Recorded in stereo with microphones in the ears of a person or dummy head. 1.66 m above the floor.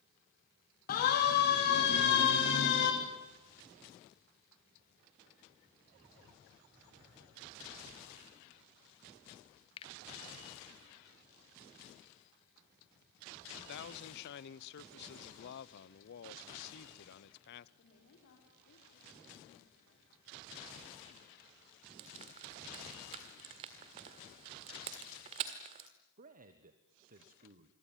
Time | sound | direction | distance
0.9 | a siren | 50° left (ahead or behind) | 4 m
9.8 | a finger snap | 30° left (ahead or behind) | 1.3 m
13.5 | a man speaking | 60° left (ahead or behind) | 1.0 m
17.8 | a woman speaking | 65° left (ahead or behind) | 4.5 m
22.0 | frying | 30° right (ahead or behind) | 1.6 m
26.2 | a man speaking | 45° right (ahead or behind) | 1.3 m